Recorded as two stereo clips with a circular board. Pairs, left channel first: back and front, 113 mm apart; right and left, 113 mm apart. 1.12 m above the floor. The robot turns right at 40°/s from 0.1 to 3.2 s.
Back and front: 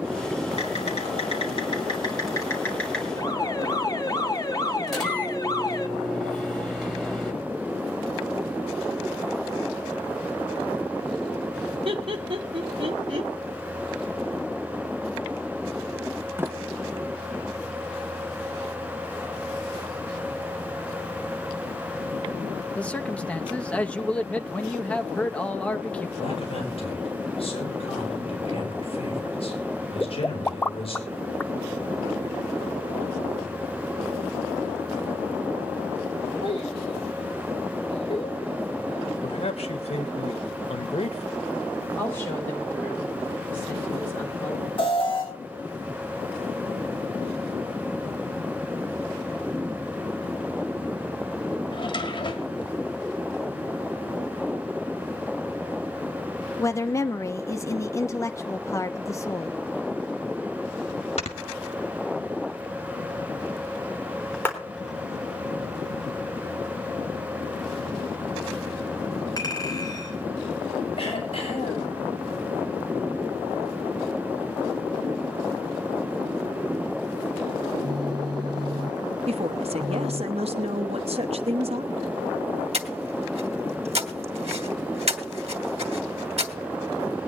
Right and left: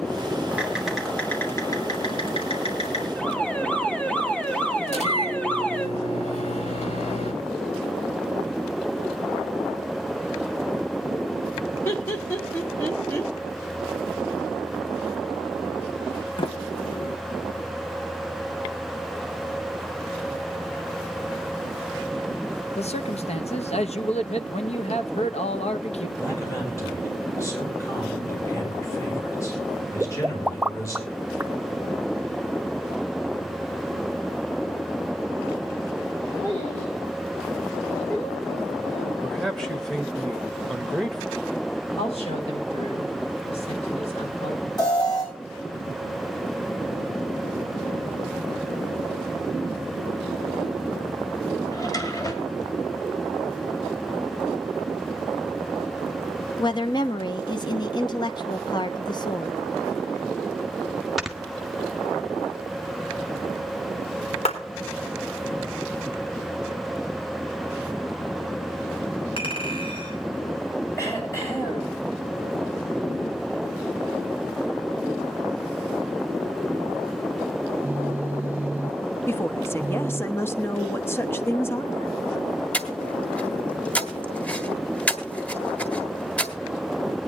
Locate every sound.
0.5 s typing on a keyboard: 165° left, 3.5 m; by 3.1 s 95° right, 3.5 m
3.2 s an alarm: 160° right, 1.2 m
4.9 s a microwave: 90° right, 6 m
11.8 s laughter: 25° right, 1.1 m
16.4 s a sliding door: 65° right, 1.0 m
22.8 s a man speaking: 100° right, 1.0 m
26.2 s a man speaking: 150° right, 7 m
30.0 s a pop: 145° left, 0.7 m
36.4 s a child speaking: 150° right, 4 m
39.2 s a man speaking: 175° right, 1.4 m
42.0 s a woman speaking: 110° right, 7 m
44.8 s an alarm: 140° right, 8.5 m
51.7 s a drawer: 145° right, 2 m
56.6 s a woman speaking: 125° right, 0.9 m
61.2 s snoring: straight behind, 1.5 m
64.5 s a clap: 110° right, 3.5 m
69.4 s a clink: 125° right, 3.5 m
71.0 s throat clearing: 155° right, 6 m
77.6 s a phone buzzing: 25° left, 0.7 m
79.3 s a woman speaking: 20° right, 0.9 m
82.7 s breathing: 15° right, 2.0 m